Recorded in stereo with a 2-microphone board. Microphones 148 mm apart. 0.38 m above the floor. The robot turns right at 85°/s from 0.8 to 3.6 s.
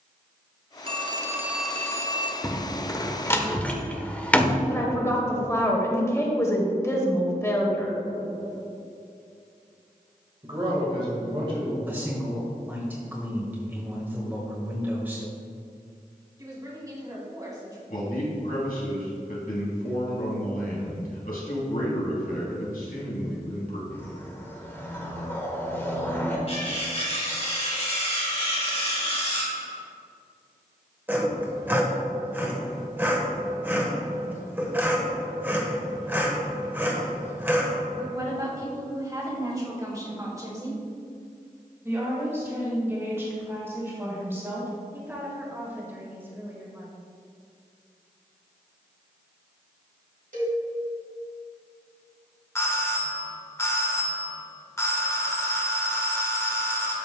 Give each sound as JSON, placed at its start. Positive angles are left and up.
{"t": 0.8, "sound": "a phone ringing", "azimuth_deg": -65, "distance_m": 0.6}
{"t": 2.4, "sound": "a door slam", "side_deg": 20, "distance_m": 0.7}
{"t": 4.7, "sound": "a woman speaking", "side_deg": 20, "distance_m": 1.3}
{"t": 10.4, "sound": "a man speaking", "side_deg": -35, "distance_m": 1.7}
{"t": 11.9, "sound": "a man speaking", "side_deg": -10, "distance_m": 1.2}
{"t": 16.4, "sound": "a woman speaking", "side_deg": -25, "distance_m": 2.5}
{"t": 17.9, "sound": "a man speaking", "side_deg": 70, "distance_m": 2.5}
{"t": 23.9, "sound": "a whoosh", "side_deg": 15, "distance_m": 1.3}
{"t": 26.5, "sound": "cutlery clinking", "side_deg": 45, "distance_m": 1.8}
{"t": 31.1, "sound": "sawing", "side_deg": -10, "distance_m": 1.4}
{"t": 38.0, "sound": "a woman speaking", "side_deg": -25, "distance_m": 2.5}
{"t": 41.8, "sound": "a woman speaking", "side_deg": -15, "distance_m": 2.5}
{"t": 44.9, "sound": "a woman speaking", "side_deg": -15, "distance_m": 1.3}
{"t": 50.3, "sound": "a cowbell", "side_deg": -65, "distance_m": 2.0}
{"t": 52.5, "sound": "a doorbell", "side_deg": 20, "distance_m": 1.2}